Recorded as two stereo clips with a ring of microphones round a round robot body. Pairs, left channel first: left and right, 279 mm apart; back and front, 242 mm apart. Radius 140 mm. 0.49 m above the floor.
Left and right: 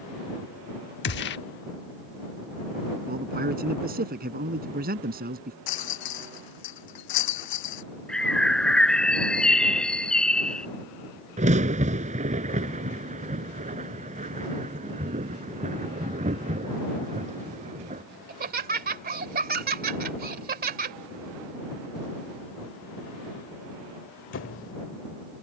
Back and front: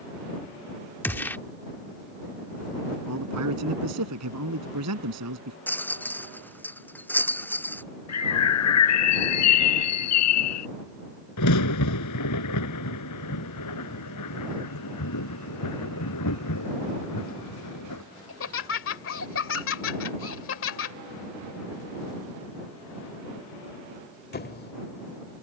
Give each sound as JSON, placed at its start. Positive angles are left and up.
{"t": 1.0, "sound": "a gunshot", "azimuth_deg": 105}
{"t": 3.1, "sound": "a man speaking", "azimuth_deg": -30}
{"t": 5.7, "sound": "a rattle", "azimuth_deg": 95}
{"t": 8.1, "sound": "a bird", "azimuth_deg": 180}
{"t": 11.4, "sound": "a crack", "azimuth_deg": -155}
{"t": 18.3, "sound": "laughter", "azimuth_deg": -145}
{"t": 24.3, "sound": "a squeak", "azimuth_deg": 135}